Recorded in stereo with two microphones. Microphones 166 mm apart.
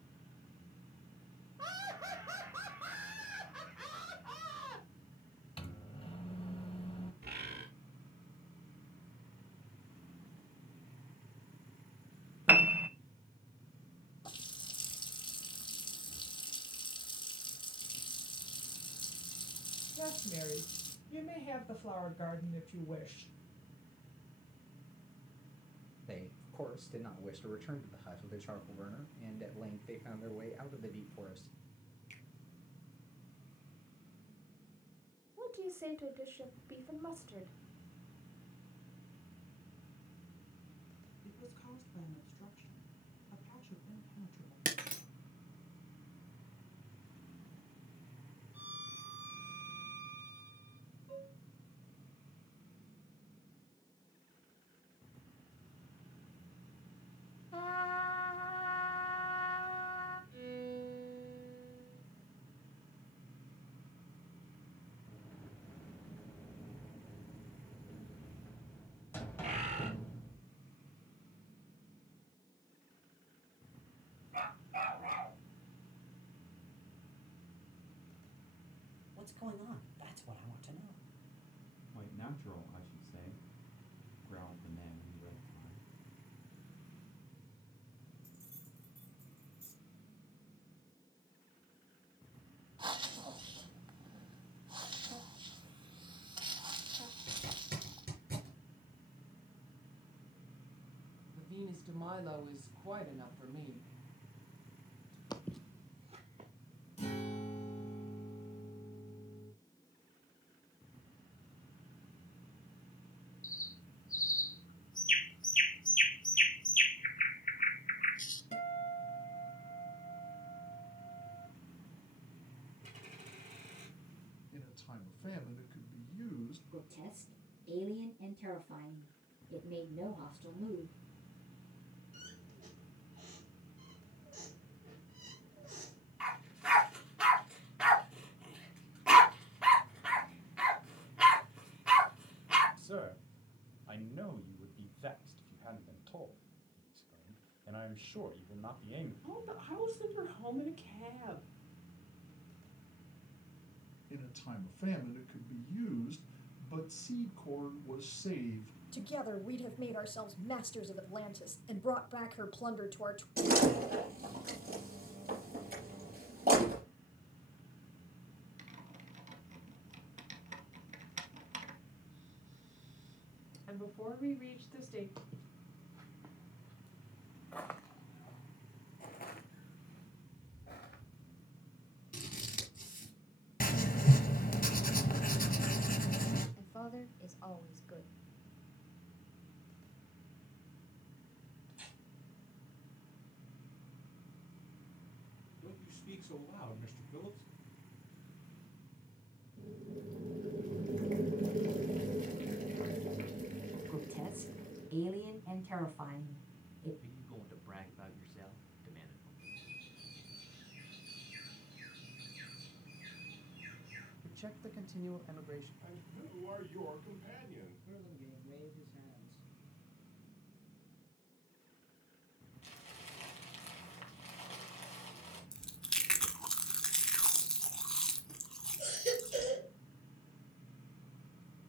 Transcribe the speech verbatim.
Yes, Mary, you may have the flower garden if you wish. They, of course, did not wish to return to the hut of their charcoal burner, and at length they found their way out of the deep forest. What do you say to a dish of beef and mustard? It was caused by an obstruction, a patch of impenetrable. What's going on? That's what I want to know. Quite natural, I should say, growled the man in the red tie. The Venus de Milo is quite enough for me. Famine it could be used. Grotesque, alien, and terrifying. It made no hostile move. Sir, I know you would be vexed if you hadn't been told, he exclaimed, and I am sure you will not be angry. Oh, but I will send her home in a cab. In a time of famine, it could be used, but seed corn was saved. Together, we'd have made ourselves masters of Atlantis and brought back her plunder to our... Tw and before we reach the state... Father is always good. Don't you speak so loud, Mister Phillips? Grotesque, alien, and terrifying. It Are you going to brag about yourself? Demanded Holmes. Check the continual emigration. And who are your companions? Burlingame waved his hands.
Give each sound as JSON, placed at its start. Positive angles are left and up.
{"t": 1.6, "sound": "laughter", "side_deg": -25, "distance_m": 1.5}
{"t": 5.6, "sound": "a microwave", "side_deg": 35, "distance_m": 0.9}
{"t": 7.2, "sound": "a bird", "side_deg": -75, "distance_m": 1.4}
{"t": 12.5, "sound": "a piano", "side_deg": -10, "distance_m": 0.6}
{"t": 14.2, "sound": "a running tap", "side_deg": 30, "distance_m": 0.9}
{"t": 20.0, "sound": "a woman speaking", "side_deg": 35, "distance_m": 1.4}
{"t": 26.1, "sound": "a man speaking", "side_deg": 0, "distance_m": 1.0}
{"t": 32.1, "sound": "a finger snap", "side_deg": 45, "distance_m": 1.9}
{"t": 35.4, "sound": "a woman speaking", "side_deg": -15, "distance_m": 1.3}
{"t": 41.2, "sound": "a woman speaking", "side_deg": 40, "distance_m": 3.0}
{"t": 44.6, "sound": "breaking glass", "side_deg": -55, "distance_m": 1.1}
{"t": 48.5, "sound": "a violin", "side_deg": -10, "distance_m": 2.5}
{"t": 51.1, "sound": "dishes clattering", "side_deg": 40, "distance_m": 1.7}
{"t": 57.5, "sound": "a trumpet", "side_deg": 30, "distance_m": 1.1}
{"t": 60.3, "sound": "a violin", "side_deg": -70, "distance_m": 3.0}
{"t": 65.1, "sound": "a sliding door", "side_deg": 15, "distance_m": 2.0}
{"t": 69.4, "sound": "a bird", "side_deg": -50, "distance_m": 4.0}
{"t": 74.3, "sound": "a dog barking", "side_deg": -60, "distance_m": 1.7}
{"t": 79.2, "sound": "a man speaking", "side_deg": -40, "distance_m": 1.9}
{"t": 81.9, "sound": "a man speaking", "side_deg": 45, "distance_m": 1.6}
{"t": 88.2, "sound": "keys jangling", "side_deg": -75, "distance_m": 4.5}
{"t": 92.8, "sound": "breathing", "side_deg": -30, "distance_m": 0.7}
{"t": 97.3, "sound": "a zipper", "side_deg": -70, "distance_m": 5.0}
{"t": 101.4, "sound": "a woman speaking", "side_deg": -30, "distance_m": 1.3}
{"t": 105.3, "sound": "footsteps", "side_deg": 25, "distance_m": 0.7}
{"t": 107.0, "sound": "a guitar", "side_deg": 40, "distance_m": 3.0}
{"t": 113.4, "sound": "a bird", "side_deg": 50, "distance_m": 0.6}
{"t": 118.5, "sound": "a guitar", "side_deg": 45, "distance_m": 2.5}
{"t": 122.8, "sound": "a dropped coin", "side_deg": -50, "distance_m": 4.5}
{"t": 124.5, "sound": "a man speaking", "side_deg": 30, "distance_m": 1.7}
{"t": 126.7, "sound": "a woman speaking", "side_deg": -80, "distance_m": 6.0}
{"t": 132.1, "sound": "a squeak", "side_deg": -55, "distance_m": 4.5}
{"t": 136.2, "sound": "a dog barking", "side_deg": -5, "distance_m": 2.5}
{"t": 142.8, "sound": "a man speaking", "side_deg": -30, "distance_m": 1.2}
{"t": 149.2, "sound": "a woman speaking", "side_deg": -45, "distance_m": 1.8}
{"t": 154.1, "sound": "a man speaking", "side_deg": 45, "distance_m": 2.0}
{"t": 158.9, "sound": "a woman speaking", "side_deg": 30, "distance_m": 1.0}
{"t": 163.4, "sound": "a door slam", "side_deg": -65, "distance_m": 6.0}
{"t": 168.6, "sound": "typing on a keyboard", "side_deg": -45, "distance_m": 1.2}
{"t": 173.7, "sound": "a woman speaking", "side_deg": 10, "distance_m": 2.0}
{"t": 175.2, "sound": "footsteps", "side_deg": -25, "distance_m": 1.9}
{"t": 182.1, "sound": "scissors", "side_deg": 55, "distance_m": 2.0}
{"t": 183.6, "sound": "writing", "side_deg": 60, "distance_m": 1.1}
{"t": 186.6, "sound": "a woman speaking", "side_deg": 15, "distance_m": 1.0}
{"t": 191.7, "sound": "tearing paper", "side_deg": -10, "distance_m": 3.0}
{"t": 195.6, "sound": "a man speaking", "side_deg": 60, "distance_m": 1.9}
{"t": 199.6, "sound": "boiling", "side_deg": -50, "distance_m": 1.7}
{"t": 203.9, "sound": "a woman speaking", "side_deg": -10, "distance_m": 2.5}
{"t": 207.0, "sound": "a man speaking", "side_deg": -5, "distance_m": 1.8}
{"t": 209.4, "sound": "a bird", "side_deg": -90, "distance_m": 4.5}
{"t": 214.2, "sound": "a man speaking", "side_deg": -20, "distance_m": 1.0}
{"t": 215.8, "sound": "a man speaking", "side_deg": -55, "distance_m": 2.5}
{"t": 217.8, "sound": "a man speaking", "side_deg": -75, "distance_m": 6.0}
{"t": 222.6, "sound": "crumpling", "side_deg": 40, "distance_m": 2.5}
{"t": 225.5, "sound": "chewing", "side_deg": 5, "distance_m": 1.0}
{"t": 228.8, "sound": "a baby crying", "side_deg": -55, "distance_m": 5.0}